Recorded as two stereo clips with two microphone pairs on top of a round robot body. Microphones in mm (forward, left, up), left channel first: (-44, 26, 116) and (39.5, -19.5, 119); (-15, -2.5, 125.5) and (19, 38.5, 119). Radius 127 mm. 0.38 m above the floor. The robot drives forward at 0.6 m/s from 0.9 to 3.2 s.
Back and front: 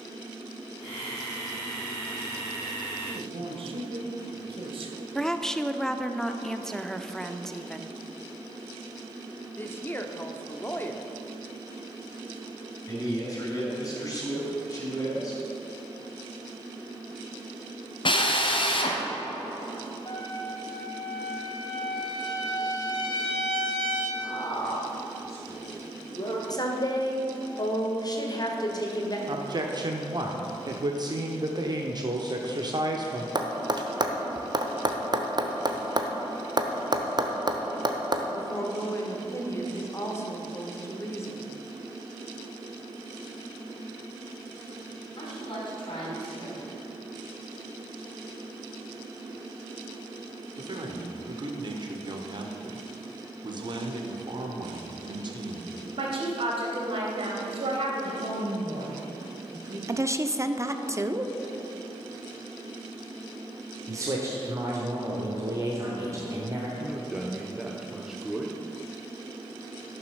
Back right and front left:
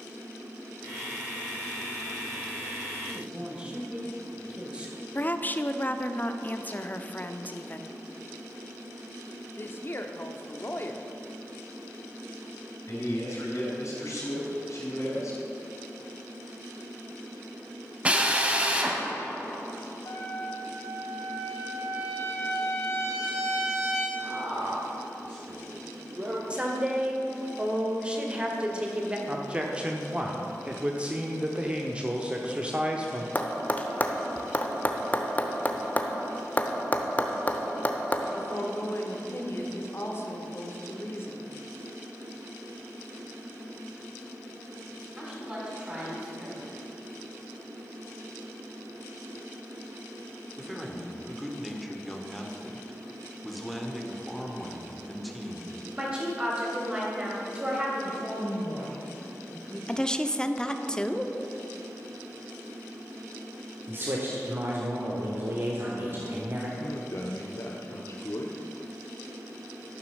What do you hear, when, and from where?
3.1 s a man speaking: 15° right, 2.5 m
5.2 s a woman speaking: 135° right, 0.8 m
9.6 s a woman speaking: 160° right, 0.9 m
12.9 s a man speaking: 150° right, 4 m
18.1 s a drill: 120° left, 1.3 m
20.1 s a trumpet: 165° right, 3.5 m
24.2 s a man speaking: 100° left, 1.9 m
26.5 s a woman speaking: 115° left, 2 m
29.3 s a man speaking: 5° right, 1.1 m
33.4 s tapping: 65° right, 1.1 m
38.3 s a woman speaking: 160° right, 2.0 m
45.2 s a woman speaking: 115° left, 3.5 m
50.6 s a man speaking: 35° right, 1.8 m
56.0 s a woman speaking: 20° right, 3 m
58.0 s a woman speaking: 60° right, 3 m
59.9 s a woman speaking: 50° right, 0.8 m
63.9 s a man speaking: 25° left, 1.5 m
66.8 s a man speaking: 115° right, 1.0 m